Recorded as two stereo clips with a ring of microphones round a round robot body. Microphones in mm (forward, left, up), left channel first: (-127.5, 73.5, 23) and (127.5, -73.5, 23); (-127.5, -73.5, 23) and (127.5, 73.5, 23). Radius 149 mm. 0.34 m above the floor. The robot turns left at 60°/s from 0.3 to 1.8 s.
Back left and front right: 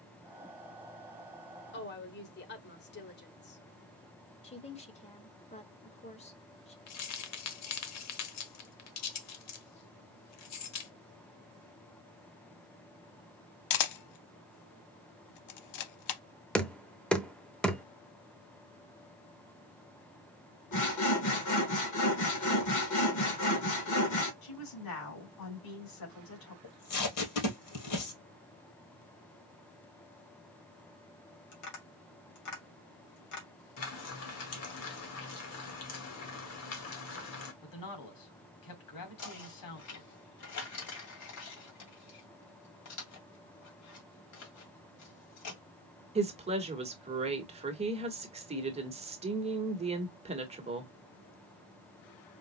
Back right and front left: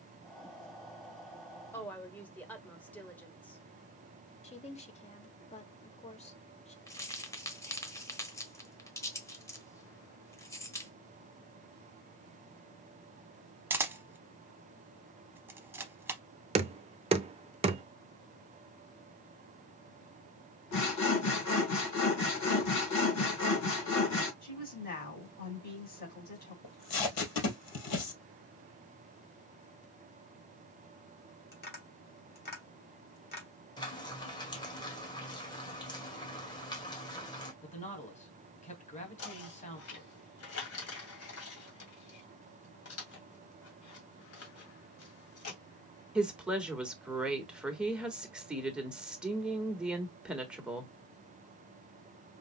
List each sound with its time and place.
1.7 s a woman speaking: 135° left, 1.3 m; by 3.6 s 130° left, 1.3 m
4.4 s a woman speaking: straight behind, 0.9 m
6.9 s keys jangling: 130° left, 1.0 m
13.7 s a camera shutter: 115° left, 0.7 m
16.6 s knocking: 70° left, 0.6 m
20.7 s sawing: 175° left, 3 m
24.4 s a woman speaking: 150° left, 3.5 m
26.6 s tape being pulled: 175° right, 2 m
31.5 s tapping: 155° left, 2.5 m
33.8 s frying: 135° left, 1.7 m
37.6 s a man speaking: 145° left, 2 m
39.2 s knocking: 175° left, 2 m
46.1 s a woman speaking: 50° right, 1.2 m